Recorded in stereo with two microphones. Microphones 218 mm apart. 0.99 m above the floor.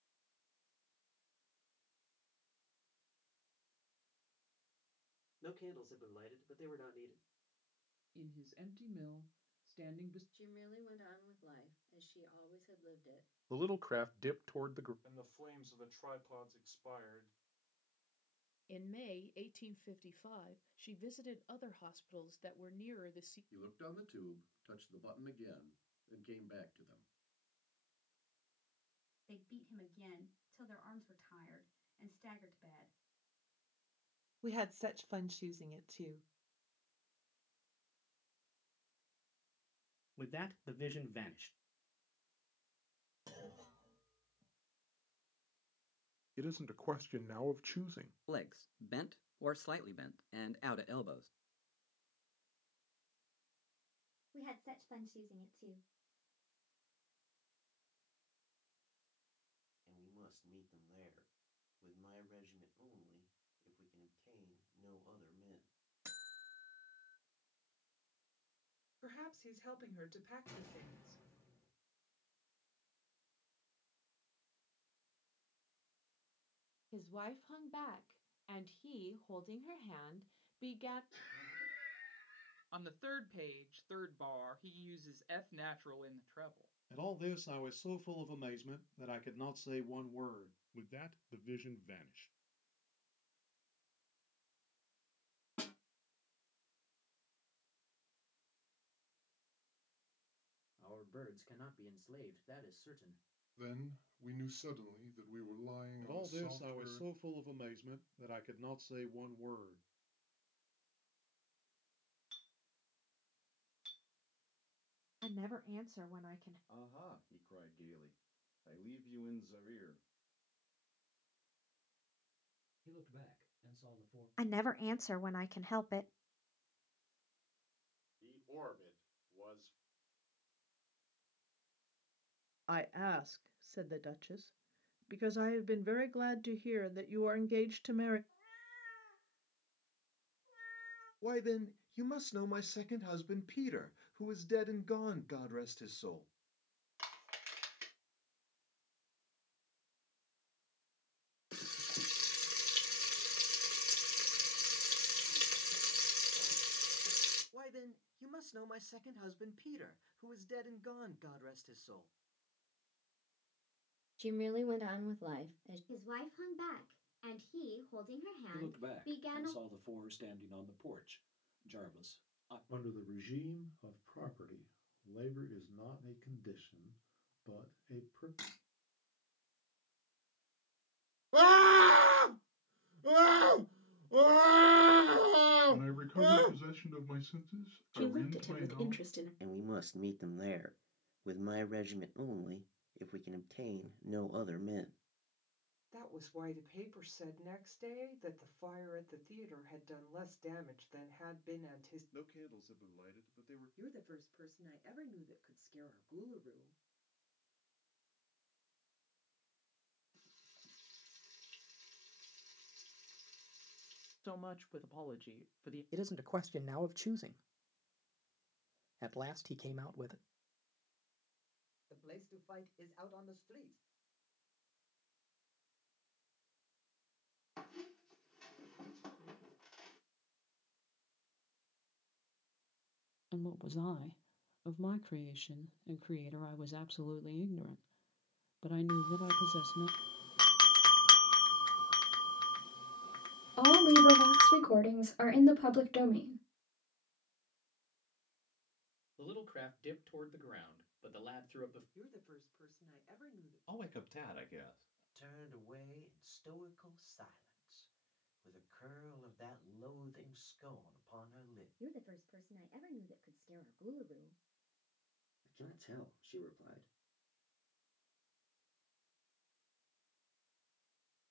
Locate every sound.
5.4 s a man speaking: 15° left (ahead or behind), 3 m
8.2 s a woman speaking: 45° right (ahead or behind), 1.1 m
10.3 s a woman speaking: 60° left (ahead or behind), 2 m
13.5 s a man speaking: 15° right (ahead or behind), 0.7 m
15.0 s a man speaking: 25° right (ahead or behind), 3.5 m
18.7 s a woman speaking: 35° left (ahead or behind), 0.6 m
23.5 s a man speaking: 75° left (ahead or behind), 2 m
29.3 s a woman speaking: 5° left (ahead or behind), 5 m
34.4 s a woman speaking: 30° right (ahead or behind), 0.9 m
40.2 s a man speaking: 10° left (ahead or behind), 1.1 m
43.3 s a clunk: 15° right (ahead or behind), 1.3 m
46.4 s a man speaking: 10° right (ahead or behind), 0.6 m
48.3 s a man speaking: 75° left (ahead or behind), 0.5 m
54.3 s a woman speaking: 35° right (ahead or behind), 1.8 m
59.9 s a man speaking: 35° right (ahead or behind), 3.5 m
66.0 s a buzzer: 10° right (ahead or behind), 0.8 m
69.0 s a woman speaking: 60° left (ahead or behind), 2.5 m
70.5 s an explosion: 10° left (ahead or behind), 2.5 m
76.9 s a woman speaking: 25° left (ahead or behind), 1.2 m
81.1 s laughter: 55° left (ahead or behind), 2.5 m
82.7 s a woman speaking: 75° right (ahead or behind), 0.8 m
86.9 s a man speaking: 35° left (ahead or behind), 1.2 m
90.7 s a man speaking: 35° left (ahead or behind), 0.6 m
95.6 s a snare drum: 5° left (ahead or behind), 4.5 m
100.8 s a man speaking: 15° left (ahead or behind), 1.9 m
103.6 s a man speaking: 45° right (ahead or behind), 1.8 m
106.0 s a man speaking: 40° right (ahead or behind), 0.7 m
112.3 s a clink: centre (ahead or behind), 3.5 m
115.2 s a woman speaking: 15° right (ahead or behind), 0.9 m
116.7 s a man speaking: 20° left (ahead or behind), 1.6 m
122.8 s a man speaking: 45° right (ahead or behind), 3 m
124.4 s a woman speaking: 15° left (ahead or behind), 0.6 m
128.2 s a man speaking: 15° right (ahead or behind), 4 m
132.7 s a woman speaking: 50° right (ahead or behind), 0.5 m
138.3 s a cat meowing: 60° left (ahead or behind), 1.4 m
141.2 s a man speaking: 50° left (ahead or behind), 1.0 m
147.0 s crushing: 10° right (ahead or behind), 3.5 m
151.5 s frying: 80° left, 1.7 m
157.5 s a man speaking: 65° right (ahead or behind), 0.9 m
164.2 s a woman speaking: 30° right (ahead or behind), 1.1 m
165.9 s a woman speaking: 75° left (ahead or behind), 1.7 m
168.5 s a man speaking: 30° right (ahead or behind), 2.0 m
172.7 s a man speaking: 75° left (ahead or behind), 1.5 m
178.4 s a camera shutter: 15° left (ahead or behind), 3.5 m
181.3 s a scream: 65° right (ahead or behind), 0.8 m
185.7 s a man speaking: 10° left (ahead or behind), 4 m
187.9 s a woman speaking: 50° left (ahead or behind), 1.9 m
189.4 s a man speaking: 50° right (ahead or behind), 0.7 m
195.9 s a woman speaking: 10° right (ahead or behind), 2.5 m
202.1 s a man speaking: 50° left (ahead or behind), 1.4 m
203.8 s a woman speaking: 50° right (ahead or behind), 2.5 m
210.1 s frying: 35° right (ahead or behind), 3.5 m
214.2 s a woman speaking: 5° left (ahead or behind), 0.7 m
215.9 s a man speaking: 15° right (ahead or behind), 0.6 m
221.9 s a man speaking: 5° left (ahead or behind), 4 m
227.6 s a squeak: centre (ahead or behind), 1.1 m
233.3 s a woman speaking: 25° left (ahead or behind), 0.6 m
238.9 s a doorbell: 20° left (ahead or behind), 1.0 m
243.6 s a woman speaking: 25° left (ahead or behind), 2.5 m
249.2 s a man speaking: 35° left (ahead or behind), 2.5 m
251.9 s a woman speaking: 5° left (ahead or behind), 3 m
253.7 s a man speaking: 35° left (ahead or behind), 1.6 m
255.2 s a woman speaking: centre (ahead or behind), 4.5 m
261.8 s a woman speaking: 40° right (ahead or behind), 0.9 m
265.4 s a man speaking: 60° left (ahead or behind), 1.9 m